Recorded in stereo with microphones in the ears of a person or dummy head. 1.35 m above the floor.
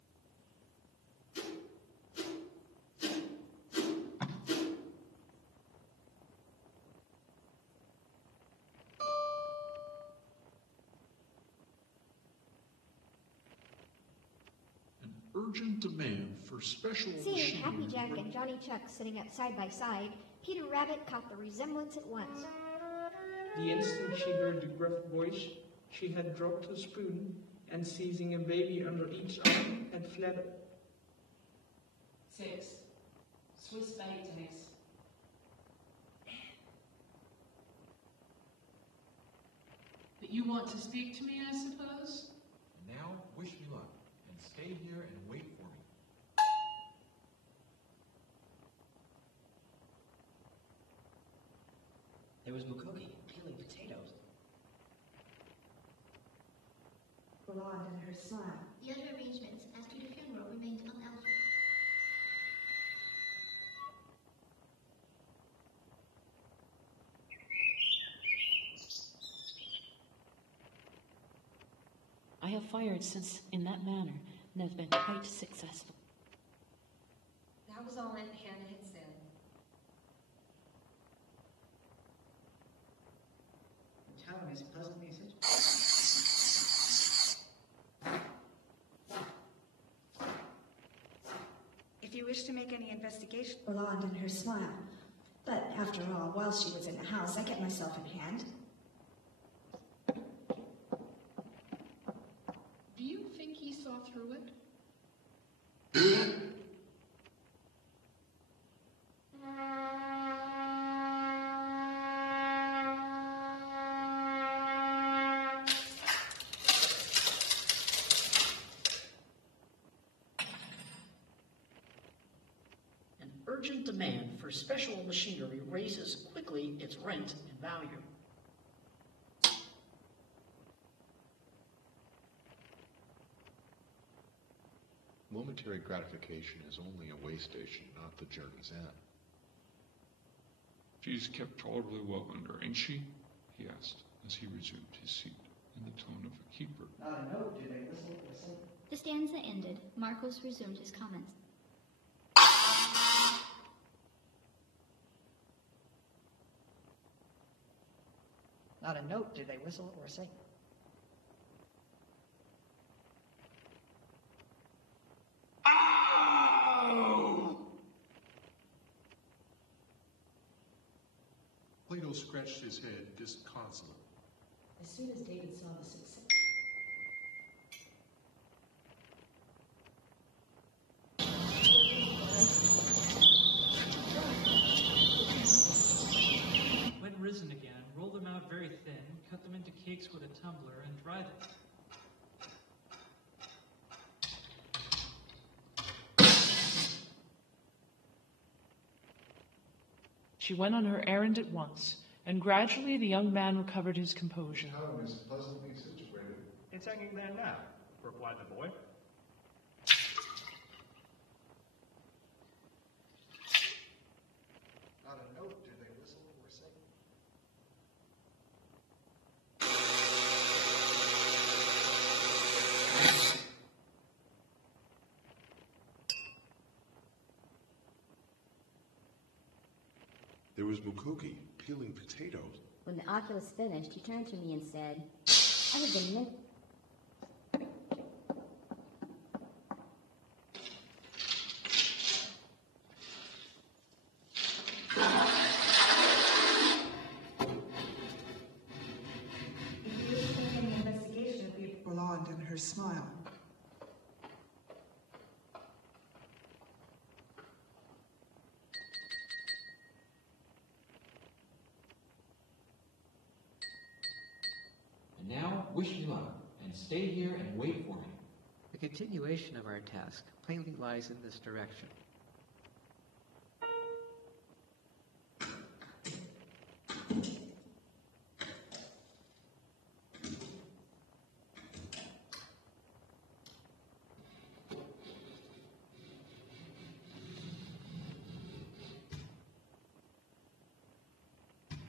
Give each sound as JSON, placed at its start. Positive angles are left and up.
{"t": 1.4, "sound": "a whoosh", "side_deg": 35, "distance_m": 7.0}
{"t": 3.9, "sound": "tape being pulled", "side_deg": 5, "distance_m": 1.5}
{"t": 9.0, "sound": "a guitar", "side_deg": -55, "distance_m": 7.5}
{"t": 15.0, "sound": "a man speaking", "side_deg": -60, "distance_m": 1.7}
{"t": 17.2, "sound": "a woman speaking", "side_deg": 30, "distance_m": 0.6}
{"t": 22.1, "sound": "a flute", "side_deg": -5, "distance_m": 3.5}
{"t": 23.5, "sound": "a woman speaking", "side_deg": 55, "distance_m": 3.0}
{"t": 29.4, "sound": "hammering", "side_deg": -35, "distance_m": 6.5}
{"t": 32.3, "sound": "a woman speaking", "side_deg": 50, "distance_m": 7.0}
{"t": 36.3, "sound": "whispering", "side_deg": 50, "distance_m": 1.0}
{"t": 40.2, "sound": "a woman speaking", "side_deg": -45, "distance_m": 5.5}
{"t": 42.8, "sound": "a man speaking", "side_deg": -80, "distance_m": 2.5}
{"t": 46.4, "sound": "a bell", "side_deg": 75, "distance_m": 2.5}
{"t": 52.5, "sound": "a man speaking", "side_deg": -35, "distance_m": 3.5}
{"t": 57.5, "sound": "a woman speaking", "side_deg": -10, "distance_m": 4.0}
{"t": 58.8, "sound": "a woman speaking", "side_deg": 50, "distance_m": 7.0}
{"t": 61.2, "sound": "a flute", "side_deg": 30, "distance_m": 0.6}
{"t": 67.3, "sound": "a bird", "side_deg": 25, "distance_m": 1.4}
{"t": 72.4, "sound": "a woman speaking", "side_deg": -35, "distance_m": 0.8}
{"t": 74.9, "sound": "a snare drum", "side_deg": 5, "distance_m": 0.5}
{"t": 77.7, "sound": "a woman speaking", "side_deg": -5, "distance_m": 4.5}
{"t": 84.1, "sound": "a man speaking", "side_deg": 55, "distance_m": 6.5}
{"t": 85.4, "sound": "writing", "side_deg": -65, "distance_m": 0.6}
{"t": 88.0, "sound": "footsteps", "side_deg": 20, "distance_m": 1.4}
{"t": 92.0, "sound": "a woman speaking", "side_deg": 55, "distance_m": 1.1}
{"t": 93.7, "sound": "a woman speaking", "side_deg": 25, "distance_m": 3.0}
{"t": 99.7, "sound": "knocking", "side_deg": -75, "distance_m": 1.4}
{"t": 102.9, "sound": "a woman speaking", "side_deg": -55, "distance_m": 3.0}
{"t": 105.9, "sound": "a gasp", "side_deg": -80, "distance_m": 1.6}
{"t": 109.3, "sound": "a trumpet", "side_deg": 0, "distance_m": 5.5}
{"t": 115.7, "sound": "a crack", "side_deg": 40, "distance_m": 4.0}
{"t": 120.4, "sound": "cutlery clinking", "side_deg": -20, "distance_m": 2.5}
{"t": 123.2, "sound": "a man speaking", "side_deg": -10, "distance_m": 2.5}
{"t": 129.4, "sound": "a snare drum", "side_deg": -55, "distance_m": 0.7}
{"t": 135.3, "sound": "a man speaking", "side_deg": -25, "distance_m": 0.7}
{"t": 141.0, "sound": "a man speaking", "side_deg": -55, "distance_m": 0.9}
{"t": 147.0, "sound": "a man speaking", "side_deg": -10, "distance_m": 7.0}
{"t": 148.9, "sound": "a woman speaking", "side_deg": -25, "distance_m": 1.0}
{"t": 152.4, "sound": "a drill", "side_deg": 65, "distance_m": 1.1}
{"t": 158.8, "sound": "a man speaking", "side_deg": -25, "distance_m": 0.9}
{"t": 165.7, "sound": "a scream", "side_deg": 50, "distance_m": 1.0}
{"t": 171.9, "sound": "a man speaking", "side_deg": 75, "distance_m": 1.4}
{"t": 174.8, "sound": "a woman speaking", "side_deg": 55, "distance_m": 5.0}
{"t": 176.3, "sound": "a chime", "side_deg": 65, "distance_m": 2.5}
{"t": 177.7, "sound": "a clink", "side_deg": -50, "distance_m": 4.5}
{"t": 181.2, "sound": "a bird", "side_deg": -25, "distance_m": 0.7}
{"t": 187.0, "sound": "a man speaking", "side_deg": -85, "distance_m": 2.5}
{"t": 191.4, "sound": "ticking", "side_deg": -40, "distance_m": 4.5}
{"t": 194.2, "sound": "typing on a keyboard", "side_deg": 30, "distance_m": 3.0}
{"t": 196.2, "sound": "breaking glass", "side_deg": -20, "distance_m": 0.8}
{"t": 200.4, "sound": "a woman speaking", "side_deg": 10, "distance_m": 0.7}
{"t": 204.5, "sound": "a man speaking", "side_deg": 35, "distance_m": 5.5}
{"t": 206.7, "sound": "a man speaking", "side_deg": 35, "distance_m": 1.3}
{"t": 209.9, "sound": "a splash", "side_deg": 30, "distance_m": 0.8}
{"t": 215.0, "sound": "a man speaking", "side_deg": -35, "distance_m": 4.5}
{"t": 219.6, "sound": "a buzzer", "side_deg": -25, "distance_m": 0.6}
{"t": 226.1, "sound": "tapping", "side_deg": -30, "distance_m": 0.9}
{"t": 230.6, "sound": "a man speaking", "side_deg": -65, "distance_m": 1.1}
{"t": 232.9, "sound": "a woman speaking", "side_deg": 45, "distance_m": 0.5}
{"t": 235.3, "sound": "breaking glass", "side_deg": 20, "distance_m": 7.0}
{"t": 237.2, "sound": "knocking", "side_deg": 75, "distance_m": 1.3}
{"t": 240.5, "sound": "a rattle", "side_deg": -30, "distance_m": 5.0}
{"t": 244.9, "sound": "a toilet flushing", "side_deg": -65, "distance_m": 1.5}
{"t": 246.8, "sound": "cutlery clinking", "side_deg": 75, "distance_m": 2.0}
{"t": 249.8, "sound": "a woman speaking", "side_deg": 65, "distance_m": 3.5}
{"t": 251.8, "sound": "a woman speaking", "side_deg": -65, "distance_m": 2.5}
{"t": 253.2, "sound": "footsteps", "side_deg": -10, "distance_m": 3.0}
{"t": 258.7, "sound": "a clink", "side_deg": -10, "distance_m": 0.9}
{"t": 265.2, "sound": "a man speaking", "side_deg": 25, "distance_m": 3.0}
{"t": 268.7, "sound": "a man speaking", "side_deg": -75, "distance_m": 0.7}
{"t": 273.6, "sound": "a piano", "side_deg": -55, "distance_m": 1.9}
{"t": 275.4, "sound": "a thud", "side_deg": 40, "distance_m": 6.5}
{"t": 282.3, "sound": "a sliding door", "side_deg": 20, "distance_m": 6.5}
{"t": 284.2, "sound": "cutlery clinking", "side_deg": -70, "distance_m": 5.0}
{"t": 289.1, "sound": "knocking", "side_deg": 60, "distance_m": 3.0}